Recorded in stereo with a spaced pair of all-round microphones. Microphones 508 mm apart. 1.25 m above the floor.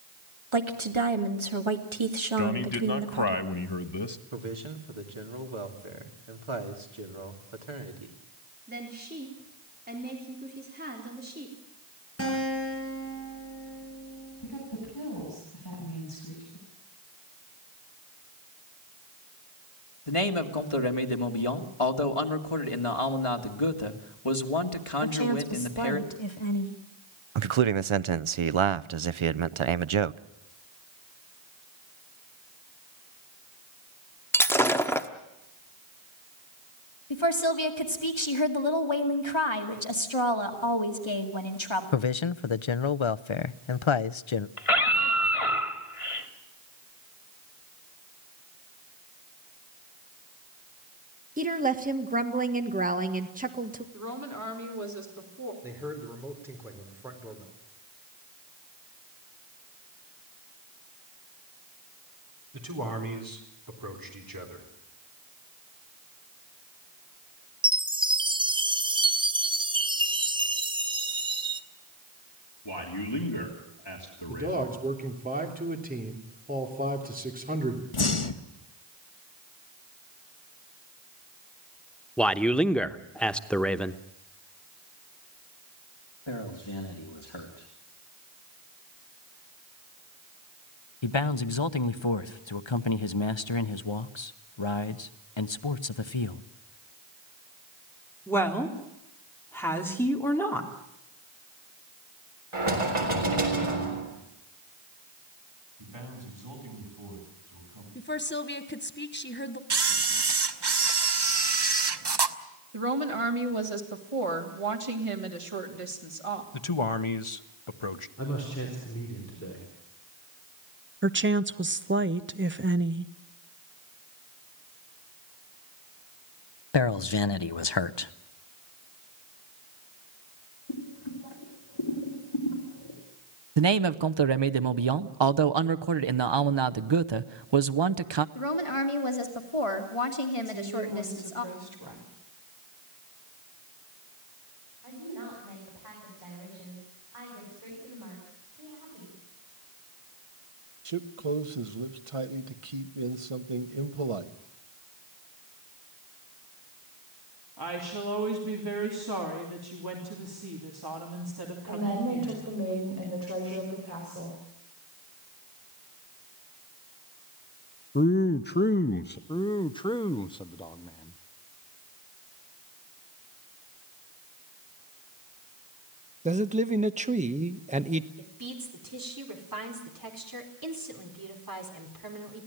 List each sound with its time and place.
0.5 s a woman speaking: 65° right (ahead or behind), 2 m
2.4 s a man speaking: 50° left (ahead or behind), 1.2 m
4.3 s a man speaking: 70° right (ahead or behind), 3 m
8.7 s a woman speaking: 20° right (ahead or behind), 4 m
12.2 s a guitar: 25° left (ahead or behind), 8 m
14.4 s a woman speaking: 45° left (ahead or behind), 8.5 m
20.1 s a man speaking: 90° left, 1.6 m
25.0 s a woman speaking: 65° left (ahead or behind), 1.5 m
27.4 s a man speaking: 70° right (ahead or behind), 0.6 m
34.3 s breaking glass: 5° left (ahead or behind), 0.9 m
37.1 s a woman speaking: 60° left (ahead or behind), 2.5 m
41.9 s a man speaking: 65° left (ahead or behind), 0.6 m
44.6 s a scream: 90° left, 2.5 m
51.4 s a woman speaking: 15° right (ahead or behind), 1.7 m
53.9 s a woman speaking: 35° right (ahead or behind), 4 m
55.6 s a man speaking: 5° right (ahead or behind), 5 m
62.5 s a man speaking: 40° right (ahead or behind), 4.5 m
67.6 s a chime: 10° right (ahead or behind), 0.8 m
72.7 s a man speaking: 50° left (ahead or behind), 3.5 m
74.3 s a man speaking: 15° right (ahead or behind), 3 m
77.9 s breathing: 70° left (ahead or behind), 1.0 m
82.2 s a man speaking: centre (ahead or behind), 0.8 m
86.3 s a man speaking: 60° left (ahead or behind), 2.5 m
91.0 s a man speaking: 60° left (ahead or behind), 0.9 m
98.3 s a woman speaking: 5° left (ahead or behind), 2.5 m
102.5 s knocking: 70° right (ahead or behind), 4 m
105.8 s a man speaking: 85° right, 9 m
108.0 s a woman speaking: 20° left (ahead or behind), 1.2 m
109.7 s a camera shutter: 50° right (ahead or behind), 0.9 m
112.7 s a woman speaking: 80° right, 3 m
116.5 s a man speaking: 70° left (ahead or behind), 1.0 m
118.2 s a man speaking: 30° left (ahead or behind), 4 m
121.0 s a woman speaking: 25° right (ahead or behind), 0.8 m
126.7 s a man speaking: 55° left (ahead or behind), 0.7 m
130.7 s boiling: 60° left (ahead or behind), 3.5 m
133.6 s a man speaking: 55° right (ahead or behind), 0.7 m
138.3 s a woman speaking: 85° left, 1.9 m
140.4 s a woman speaking: 50° right (ahead or behind), 6 m
144.8 s a woman speaking: 80° right, 7.5 m
150.8 s a man speaking: 85° right, 1.2 m
157.6 s a woman speaking: 45° right (ahead or behind), 3 m
161.7 s a woman speaking: 25° right (ahead or behind), 5 m
167.9 s a man speaking: 20° left (ahead or behind), 0.6 m
169.3 s a man speaking: 10° left (ahead or behind), 0.8 m
176.2 s a man speaking: 15° right (ahead or behind), 0.9 m
178.2 s a woman speaking: 40° right (ahead or behind), 4 m